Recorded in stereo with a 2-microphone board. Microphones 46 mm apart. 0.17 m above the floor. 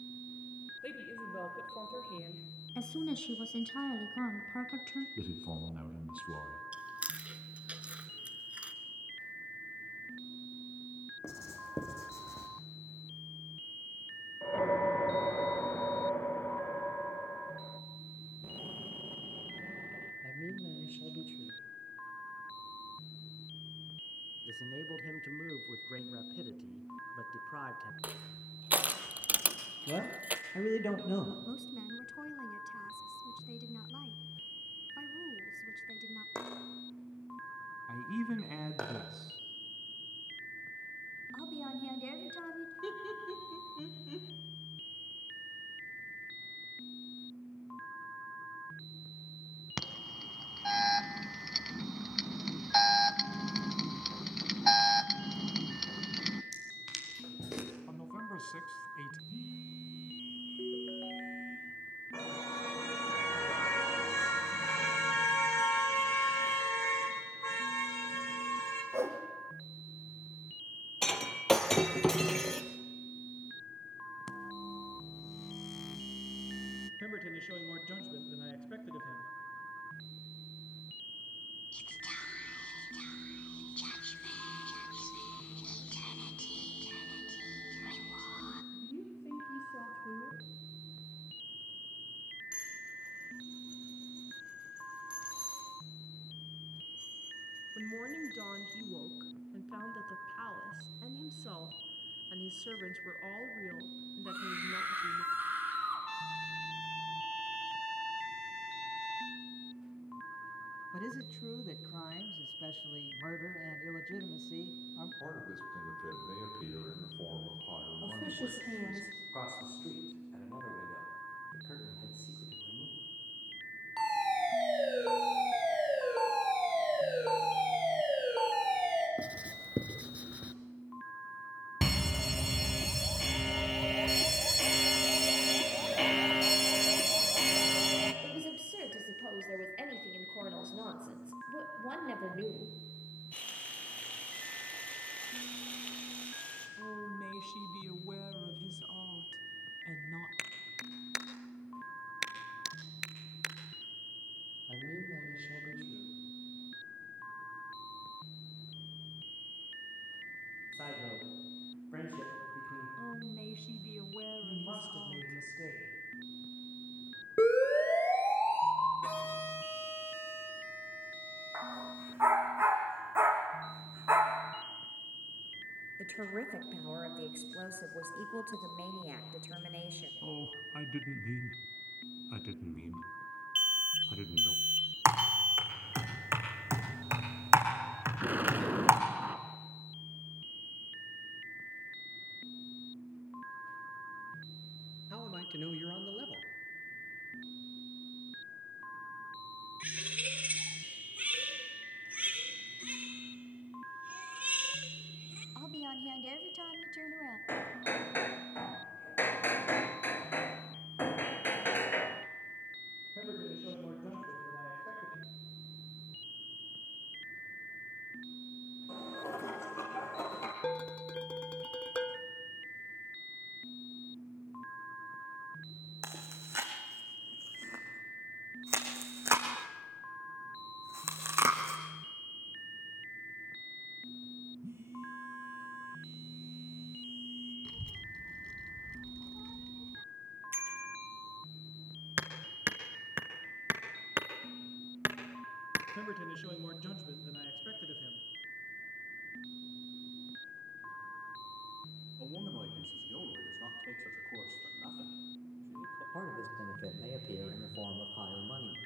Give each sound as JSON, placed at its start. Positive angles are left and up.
{"t": 0.8, "sound": "a woman speaking", "side_deg": 45, "distance_m": 4.5}
{"t": 2.8, "sound": "a woman speaking", "side_deg": 20, "distance_m": 1.4}
{"t": 5.2, "sound": "a man speaking", "side_deg": -30, "distance_m": 1.8}
{"t": 6.7, "sound": "chewing", "side_deg": -30, "distance_m": 1.3}
{"t": 11.2, "sound": "writing", "side_deg": 85, "distance_m": 5.0}
{"t": 14.4, "sound": "a whoosh", "side_deg": 60, "distance_m": 1.3}
{"t": 18.4, "sound": "an explosion", "side_deg": -45, "distance_m": 2.5}
{"t": 20.2, "sound": "a man speaking", "side_deg": 40, "distance_m": 4.0}
{"t": 24.4, "sound": "a man speaking", "side_deg": -10, "distance_m": 1.5}
{"t": 28.0, "sound": "crushing", "side_deg": -40, "distance_m": 1.6}
{"t": 29.9, "sound": "a man speaking", "side_deg": 70, "distance_m": 3.5}
{"t": 31.4, "sound": "a woman speaking", "side_deg": 0, "distance_m": 1.4}
{"t": 36.4, "sound": "chopping", "side_deg": 20, "distance_m": 7.0}
{"t": 37.9, "sound": "a man speaking", "side_deg": -10, "distance_m": 1.2}
{"t": 41.3, "sound": "a woman speaking", "side_deg": 35, "distance_m": 1.8}
{"t": 42.8, "sound": "laughter", "side_deg": -10, "distance_m": 1.9}
{"t": 49.8, "sound": "an alarm", "side_deg": -5, "distance_m": 0.9}
{"t": 56.5, "sound": "footsteps", "side_deg": 5, "distance_m": 6.5}
{"t": 57.9, "sound": "a man speaking", "side_deg": 20, "distance_m": 1.4}
{"t": 59.3, "sound": "a phone buzzing", "side_deg": -25, "distance_m": 7.5}
{"t": 60.6, "sound": "a ringtone", "side_deg": 60, "distance_m": 1.5}
{"t": 62.1, "sound": "a car horn", "side_deg": 85, "distance_m": 5.0}
{"t": 68.9, "sound": "a whoosh", "side_deg": -80, "distance_m": 3.5}
{"t": 71.0, "sound": "breaking glass", "side_deg": 10, "distance_m": 2.0}
{"t": 74.3, "sound": "a microwave", "side_deg": 5, "distance_m": 0.8}
{"t": 77.0, "sound": "a man speaking", "side_deg": 20, "distance_m": 2.5}
{"t": 81.7, "sound": "whispering", "side_deg": 30, "distance_m": 1.1}
{"t": 88.7, "sound": "a woman speaking", "side_deg": 70, "distance_m": 4.0}
{"t": 92.5, "sound": "dishes clattering", "side_deg": -25, "distance_m": 5.5}
{"t": 97.8, "sound": "a woman speaking", "side_deg": -15, "distance_m": 1.6}
{"t": 104.2, "sound": "a scream", "side_deg": -40, "distance_m": 6.0}
{"t": 106.1, "sound": "a trumpet", "side_deg": 5, "distance_m": 3.0}
{"t": 110.9, "sound": "a man speaking", "side_deg": 15, "distance_m": 1.1}
{"t": 115.2, "sound": "a man speaking", "side_deg": -10, "distance_m": 7.0}
{"t": 118.0, "sound": "a woman speaking", "side_deg": -45, "distance_m": 6.5}
{"t": 119.3, "sound": "a man speaking", "side_deg": 45, "distance_m": 9.0}
{"t": 124.0, "sound": "a fire alarm", "side_deg": 5, "distance_m": 9.0}
{"t": 129.2, "sound": "writing", "side_deg": -30, "distance_m": 1.9}
{"t": 131.8, "sound": "a fire alarm", "side_deg": 0, "distance_m": 2.0}
{"t": 138.2, "sound": "a woman speaking", "side_deg": -25, "distance_m": 4.5}
{"t": 143.3, "sound": "frying", "side_deg": 30, "distance_m": 4.0}
{"t": 146.8, "sound": "a woman speaking", "side_deg": 5, "distance_m": 1.6}
{"t": 150.4, "sound": "a clap", "side_deg": -10, "distance_m": 1.9}
{"t": 154.7, "sound": "a man speaking", "side_deg": -35, "distance_m": 6.5}
{"t": 160.7, "sound": "a man speaking", "side_deg": 35, "distance_m": 8.5}
{"t": 163.0, "sound": "a woman speaking", "side_deg": 30, "distance_m": 1.6}
{"t": 164.4, "sound": "a woman speaking", "side_deg": 65, "distance_m": 8.0}
{"t": 167.4, "sound": "a siren", "side_deg": 55, "distance_m": 4.0}
{"t": 169.0, "sound": "a violin", "side_deg": 40, "distance_m": 3.5}
{"t": 171.5, "sound": "a dog barking", "side_deg": -60, "distance_m": 4.5}
{"t": 176.0, "sound": "a woman speaking", "side_deg": -50, "distance_m": 3.0}
{"t": 180.2, "sound": "a man speaking", "side_deg": 15, "distance_m": 1.5}
{"t": 183.6, "sound": "an alarm", "side_deg": -25, "distance_m": 0.9}
{"t": 185.1, "sound": "typing on a keyboard", "side_deg": -85, "distance_m": 4.0}
{"t": 188.2, "sound": "an explosion", "side_deg": -45, "distance_m": 1.0}
{"t": 195.1, "sound": "a man speaking", "side_deg": 5, "distance_m": 2.5}
{"t": 199.8, "sound": "a bird", "side_deg": -35, "distance_m": 1.9}
{"t": 205.6, "sound": "a woman speaking", "side_deg": -15, "distance_m": 1.3}
{"t": 207.5, "sound": "hammering", "side_deg": 50, "distance_m": 0.9}
{"t": 213.2, "sound": "a man speaking", "side_deg": 60, "distance_m": 8.5}
{"t": 218.9, "sound": "dishes clattering", "side_deg": 75, "distance_m": 4.0}
{"t": 220.6, "sound": "dishes clattering", "side_deg": 25, "distance_m": 1.1}
{"t": 226.0, "sound": "chewing", "side_deg": -75, "distance_m": 4.0}
{"t": 234.6, "sound": "a phone buzzing", "side_deg": -75, "distance_m": 6.0}
{"t": 237.7, "sound": "a child speaking", "side_deg": 20, "distance_m": 0.6}
{"t": 240.5, "sound": "a bicycle bell", "side_deg": -60, "distance_m": 3.0}
{"t": 242.2, "sound": "hammering", "side_deg": -55, "distance_m": 1.9}
{"t": 245.9, "sound": "a man speaking", "side_deg": 10, "distance_m": 2.0}
{"t": 252.2, "sound": "a man speaking", "side_deg": -75, "distance_m": 6.5}
{"t": 256.1, "sound": "a man speaking", "side_deg": -75, "distance_m": 5.0}